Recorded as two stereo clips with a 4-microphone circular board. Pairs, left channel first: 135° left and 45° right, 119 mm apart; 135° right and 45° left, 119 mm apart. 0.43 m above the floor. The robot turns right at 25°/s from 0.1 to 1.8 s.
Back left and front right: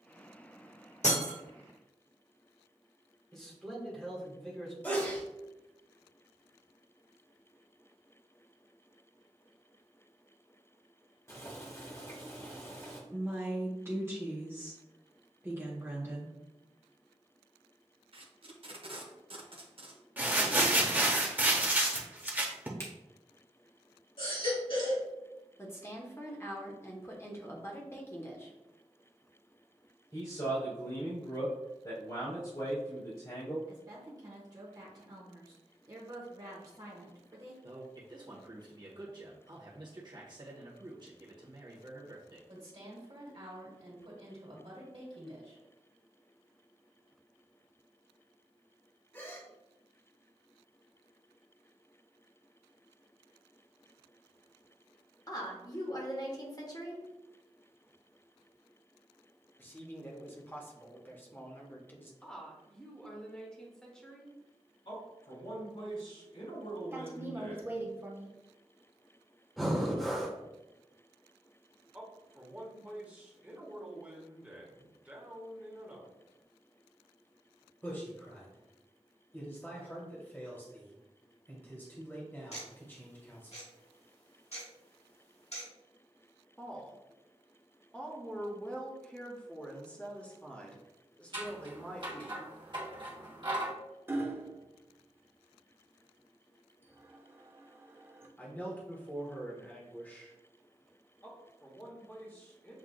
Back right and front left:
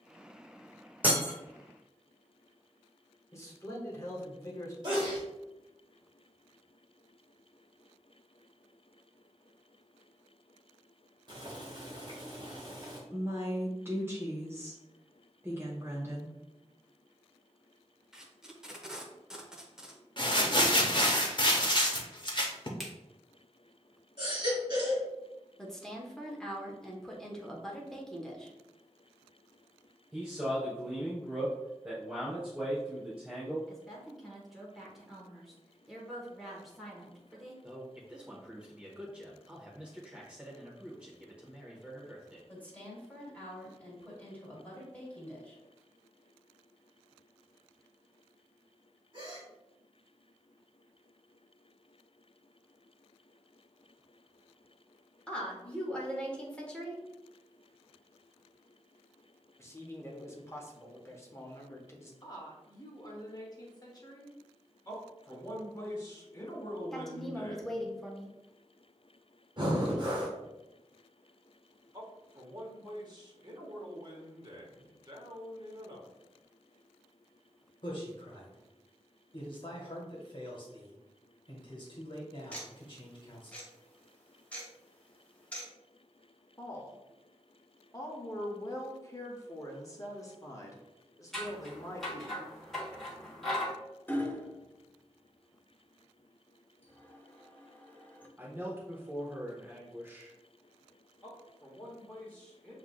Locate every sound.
1.0 s breaking glass: 120° left, 2 m; by 1.3 s 125° left, 2 m
3.3 s a man speaking: 145° right, 1.5 m
4.8 s a sneeze: 70° left, 1.6 m
11.3 s boiling: 75° left, 1.1 m
13.1 s a woman speaking: straight ahead, 0.8 m
18.1 s tape being pulled: 40° right, 0.7 m
20.2 s crumpling: 115° right, 0.7 m
22.8 s a finger snap: 130° left, 1.0 m
24.2 s a baby crying: 95° left, 1.9 m
25.6 s a woman speaking: 145° left, 0.8 m
30.1 s a man speaking: 120° left, 2 m
33.7 s a woman speaking: 40° right, 0.8 m
37.6 s a man speaking: 30° right, 1.0 m
42.5 s a woman speaking: 60° right, 1.7 m
49.1 s a gasp: 70° left, 1.6 m
55.3 s a woman speaking: 150° left, 1.0 m
59.6 s a man speaking: 170° right, 0.8 m
62.2 s a woman speaking: 145° right, 1.0 m
64.8 s a man speaking: 160° left, 2.0 m
66.9 s a woman speaking: 50° right, 0.8 m
69.6 s breathing: 45° left, 0.9 m
71.9 s a man speaking: 25° left, 1.0 m
77.8 s a man speaking: 160° right, 1.1 m
82.5 s ticking: 145° left, 1.2 m
86.6 s a woman speaking: 155° right, 0.8 m
91.3 s scissors: 50° right, 1.4 m
94.1 s hammering: 85° right, 0.5 m
98.4 s a man speaking: 80° left, 0.8 m
101.2 s a man speaking: 170° left, 1.0 m